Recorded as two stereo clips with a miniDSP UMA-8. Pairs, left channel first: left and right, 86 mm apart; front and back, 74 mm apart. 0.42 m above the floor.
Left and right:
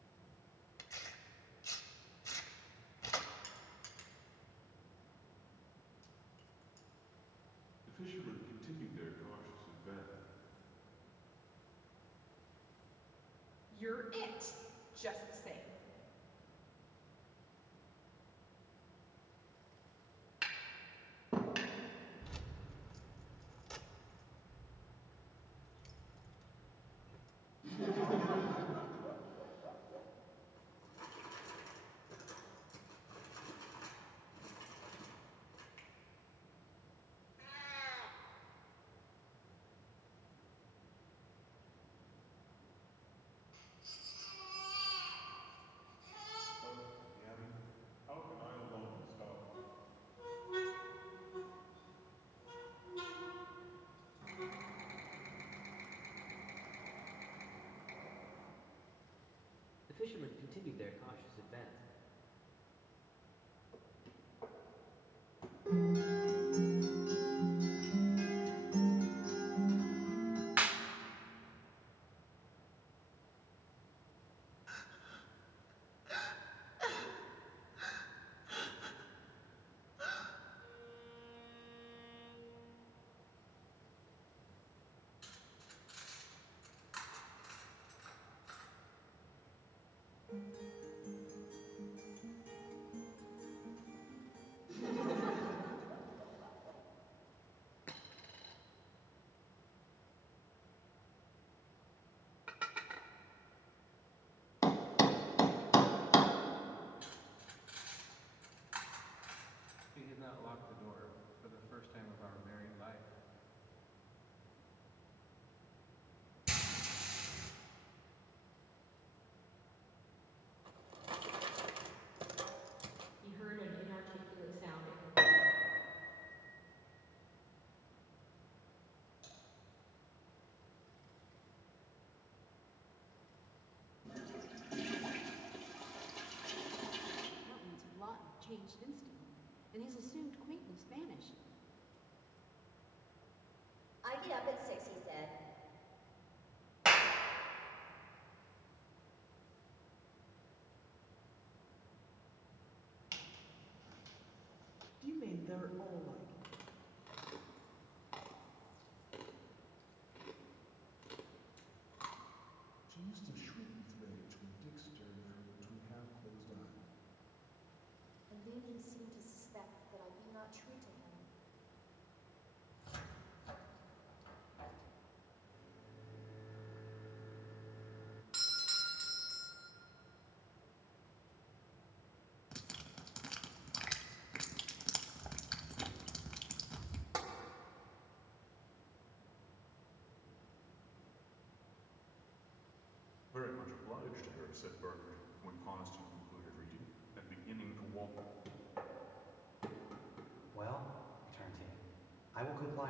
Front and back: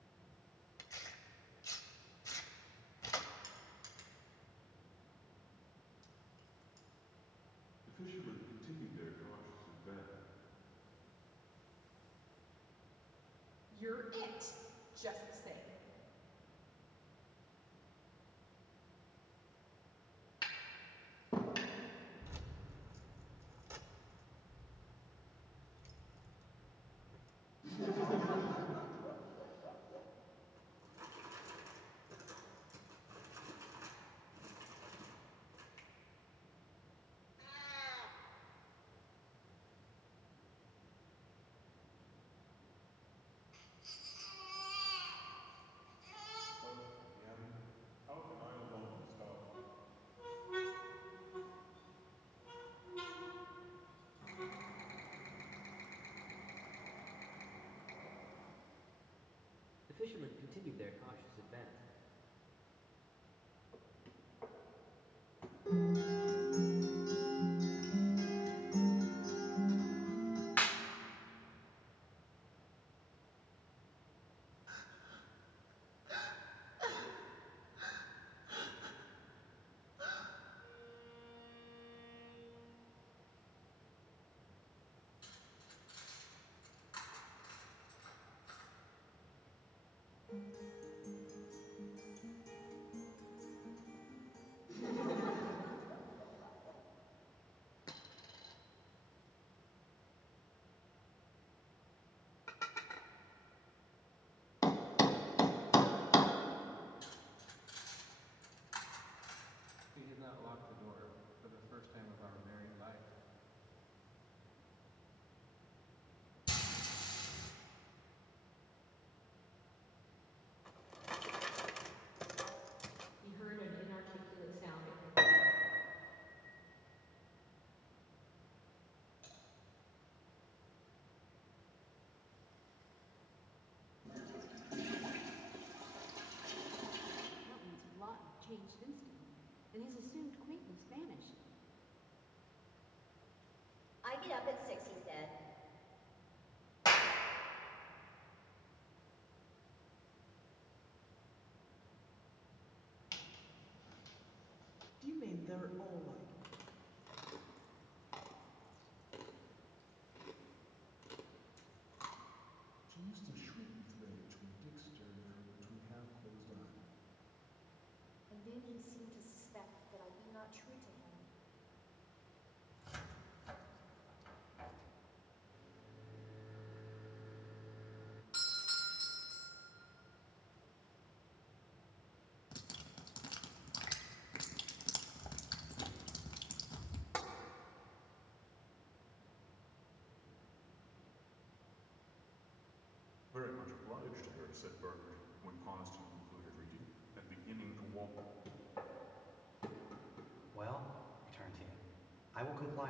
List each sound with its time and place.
0.8 s tearing paper: 40° left, 0.7 m
3.4 s crushing: 150° left, 2 m
7.9 s a man speaking: straight ahead, 2.5 m
13.7 s a woman speaking: 165° left, 2.5 m
20.4 s tapping: 10° right, 2 m
22.2 s keys jangling: 170° left, 0.7 m
27.6 s laughter: 20° left, 1.7 m
30.6 s a drawer: 135° left, 1.8 m
35.8 s a finger snap: 35° left, 2 m
37.4 s a cat meowing: 30° left, 1.0 m
43.5 s a baby crying: 85° left, 3 m
46.6 s a man speaking: 130° left, 5 m
49.5 s a squeak: 70° left, 2.5 m
54.2 s typing on a keyboard: 35° right, 3.5 m
59.9 s a man speaking: 150° left, 0.9 m
63.7 s knocking: 65° left, 1.8 m
65.7 s a guitar: 20° right, 4.5 m
70.6 s a clap: 40° right, 0.7 m
74.7 s crying: straight behind, 0.9 m
80.6 s a violin: 25° right, 5.5 m
85.2 s cutlery clinking: straight ahead, 2.5 m
90.3 s a guitar: 20° right, 2 m
94.7 s laughter: 5° right, 2.5 m
97.9 s a dropped coin: 20° left, 1.0 m
102.5 s dishes clattering: 25° right, 0.7 m
104.6 s a thud: 40° left, 0.6 m
107.0 s cutlery clinking: 20° right, 1.5 m
110.0 s a man speaking: 155° left, 2 m
116.5 s frying: 10° right, 1.5 m
120.7 s a drawer: 85° right, 0.6 m
123.2 s a woman speaking: 25° right, 3 m
125.2 s a piano: 150° right, 1.1 m
129.2 s typing on a keyboard: 65° left, 4 m
134.1 s a toilet flushing: 175° left, 1.6 m
137.4 s a woman speaking: 160° right, 0.9 m
144.0 s a woman speaking: 60° right, 1.8 m
146.8 s a clap: 10° right, 1.8 m
153.1 s a squeak: 40° right, 0.6 m
155.0 s a woman speaking: 60° right, 1.4 m
156.4 s chewing: 30° left, 0.9 m
162.9 s a man speaking: 135° left, 1.8 m
168.3 s a woman speaking: 55° right, 1.4 m
172.7 s a cupboard door: 90° left, 0.9 m
175.5 s a microwave: 110° left, 0.8 m
178.3 s a doorbell: 5° right, 4 m
182.5 s dripping: 10° left, 0.6 m
187.1 s tapping: 55° right, 1.5 m
193.3 s a man speaking: 145° left, 1.6 m
198.2 s knocking: straight ahead, 2.0 m
200.5 s a man speaking: 80° left, 1.8 m